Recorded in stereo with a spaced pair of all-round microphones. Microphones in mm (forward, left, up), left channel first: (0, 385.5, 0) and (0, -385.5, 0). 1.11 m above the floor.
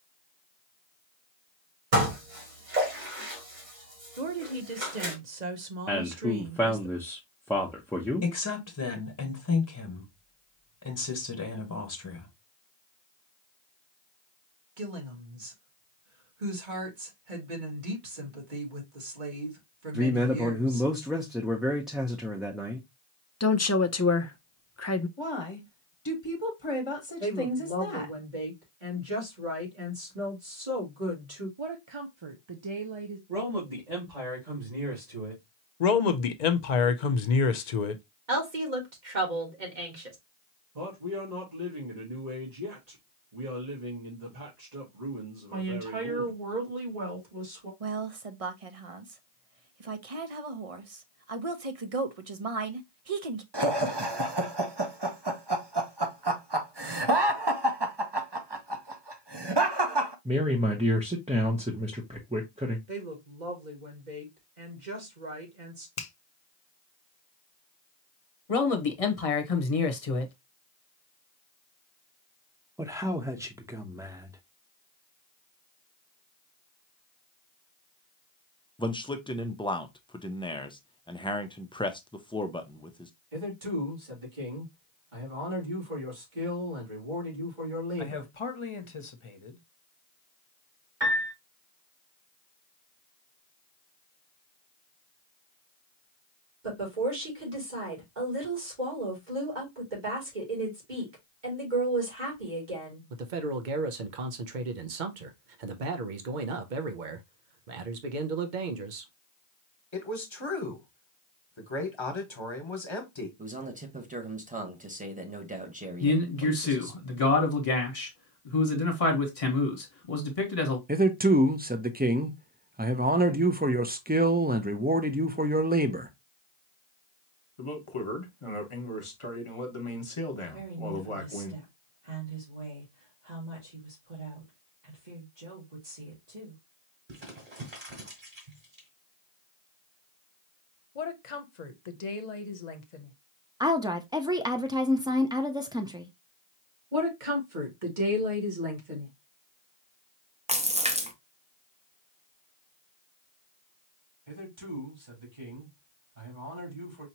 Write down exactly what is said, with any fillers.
Nor did he disdain so small a And who stream as found the this father for you? Accept then and thank him, insisted Anne of Austria. Gillingham's, whose hearts had been in deep sympathy with the slave for Three many men upon whom years. most rested were very taciturn that night. Don't show it to her, cried. Why? Do people pray about such They things looked as lovely that? when baked, and just right, and smelled so good too. What a comfort the daylight is. Rome of the Empire comes nearest to it. Rome of the Empire comes nearest to it. Elsie looked troubled and anxious. But we are not living in a new age yet. We are living in the patched-up ruins of My a very entire old... worldly wealth was swapped. Well, said Blockhead Hans, if I can't have a horse, I will take the goat which is mine. He can... Mary, my dear, sit down, said Mister Pickwick, cutting. They look lovely when baked, and just right, and... Rome of the Empire comes nearest to it. But how had she become mad? Von Schlichten and Blount put in theirs, and Harrington pressed the floor button with his... Hitherto, said the king, I have honored you for your skill and rewarded you for your labor. I have partly anticipated... But before she could decide, a little swallow flew up with the basket in its beak, and the girl was happy again. With the federal garrison concentrated in Sumter, and the batteries going up everywhere, matters began to look dangerous. It was true. The great auditorium was empty. It was on the tip of Durham's tongue to say that no doubt Jerry... Yin Girsu, the god of Lagash, who was identified with Tammuz, was depicted as a... Hitherto, said the king, I have honored you for your skill and rewarded you for your labor. The boat quivered, and our anglers started and let the mainsail down, Harry while the black wind... Step and his way, how much he was put out, and feared Job would see it too. What a comfort the daylight is lengthening. I'll drive every advertising sign out of this country. What a comfort the daylight is lengthening. Hitherto, said the king, I have honored you for...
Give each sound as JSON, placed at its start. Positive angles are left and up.
{"t": 1.9, "sound": "dishes clattering", "side_deg": -70, "distance_m": 2.0}
{"t": 4.2, "sound": "a woman speaking", "side_deg": -65, "distance_m": 0.9}
{"t": 5.9, "sound": "a man speaking", "side_deg": 5, "distance_m": 0.7}
{"t": 8.2, "sound": "a woman speaking", "side_deg": 25, "distance_m": 1.3}
{"t": 14.8, "sound": "a woman speaking", "side_deg": -85, "distance_m": 1.7}
{"t": 19.9, "sound": "a man speaking", "side_deg": 0, "distance_m": 0.6}
{"t": 23.4, "sound": "a woman speaking", "side_deg": 25, "distance_m": 0.5}
{"t": 25.2, "sound": "a woman speaking", "side_deg": 35, "distance_m": 1.3}
{"t": 27.2, "sound": "a woman speaking", "side_deg": -75, "distance_m": 3.0}
{"t": 31.6, "sound": "a woman speaking", "side_deg": -40, "distance_m": 0.6}
{"t": 33.3, "sound": "a man speaking", "side_deg": -60, "distance_m": 2.5}
{"t": 35.8, "sound": "a man speaking", "side_deg": 65, "distance_m": 0.7}
{"t": 38.3, "sound": "a woman speaking", "side_deg": -70, "distance_m": 1.7}
{"t": 40.8, "sound": "a man speaking", "side_deg": -55, "distance_m": 1.5}
{"t": 45.5, "sound": "a woman speaking", "side_deg": -75, "distance_m": 2.5}
{"t": 47.8, "sound": "a woman speaking", "side_deg": -50, "distance_m": 0.8}
{"t": 53.5, "sound": "laughter", "side_deg": -35, "distance_m": 0.9}
{"t": 60.2, "sound": "a man speaking", "side_deg": -10, "distance_m": 0.8}
{"t": 62.9, "sound": "a woman speaking", "side_deg": -65, "distance_m": 1.6}
{"t": 66.0, "sound": "a finger snap", "side_deg": 75, "distance_m": 0.8}
{"t": 68.5, "sound": "a man speaking", "side_deg": 50, "distance_m": 1.0}
{"t": 72.8, "sound": "a man speaking", "side_deg": -5, "distance_m": 0.8}
{"t": 78.8, "sound": "a man speaking", "side_deg": 5, "distance_m": 0.6}
{"t": 83.3, "sound": "a man speaking", "side_deg": -70, "distance_m": 2.5}
{"t": 88.0, "sound": "a man speaking", "side_deg": 40, "distance_m": 0.9}
{"t": 91.0, "sound": "a piano", "side_deg": -70, "distance_m": 2.0}
{"t": 96.6, "sound": "a woman speaking", "side_deg": -70, "distance_m": 3.0}
{"t": 103.1, "sound": "a man speaking", "side_deg": -75, "distance_m": 0.8}
{"t": 109.9, "sound": "a man speaking", "side_deg": 35, "distance_m": 1.3}
{"t": 113.4, "sound": "a man speaking", "side_deg": -10, "distance_m": 1.1}
{"t": 116.0, "sound": "a man speaking", "side_deg": 45, "distance_m": 1.2}
{"t": 120.9, "sound": "a man speaking", "side_deg": -15, "distance_m": 0.5}
{"t": 127.6, "sound": "a man speaking", "side_deg": 40, "distance_m": 1.3}
{"t": 130.5, "sound": "a woman speaking", "side_deg": -65, "distance_m": 2.0}
{"t": 137.1, "sound": "crumpling", "side_deg": -55, "distance_m": 1.7}
{"t": 140.9, "sound": "a woman speaking", "side_deg": 60, "distance_m": 0.9}
{"t": 143.6, "sound": "a woman speaking", "side_deg": -5, "distance_m": 0.7}
{"t": 146.9, "sound": "a woman speaking", "side_deg": -75, "distance_m": 1.8}
{"t": 150.5, "sound": "a splash", "side_deg": -10, "distance_m": 0.6}
{"t": 154.3, "sound": "a man speaking", "side_deg": -80, "distance_m": 3.5}